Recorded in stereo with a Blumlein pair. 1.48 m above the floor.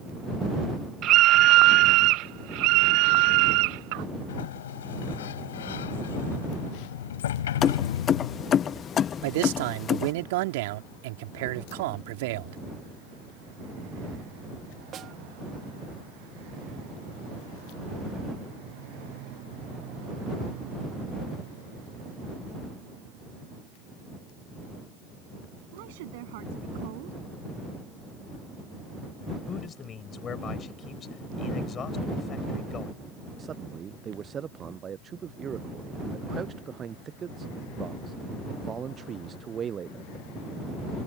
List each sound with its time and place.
1.0 s a scream: 35° right; by 4.0 s 45° right
4.3 s a sliding door: 60° left
7.6 s keys jangling: 25° left
9.2 s a man speaking: 50° right
14.9 s a snare drum: 30° right
25.7 s a woman speaking: 50° right
29.5 s a man speaking: 25° left
33.4 s a man speaking: 20° right